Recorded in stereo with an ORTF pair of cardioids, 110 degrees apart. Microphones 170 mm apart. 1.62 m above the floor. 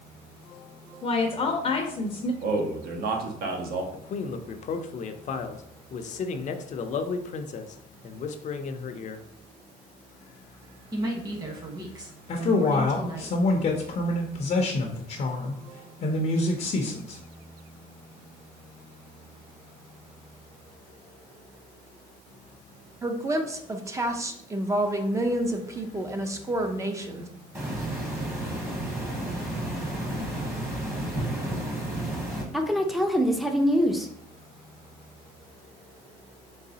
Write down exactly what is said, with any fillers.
Why, it's all ice and snow. Oh, they're not as bad as all. The queen looked reproachfully at Files, who was sitting next to the lovely princess and whispering in her ear. He might be there for weeks. After a while, someone gets permanent possession of the charm, and the music ceases. Her glimpse of tasks involving millions of people and a score of nations How can I tell him this heavy news?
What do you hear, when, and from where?
1.0 s a woman speaking: 35° left, 0.6 m
2.4 s a man speaking: 65° right, 1.0 m
3.9 s a man speaking: 45° left, 0.5 m
10.9 s a woman speaking: 25° right, 1.2 m
12.3 s a man speaking: 45° left, 0.6 m
23.0 s a woman speaking: 20° right, 0.5 m
27.6 s a hiss: 15° right, 1.0 m
32.5 s a woman speaking: straight ahead, 0.5 m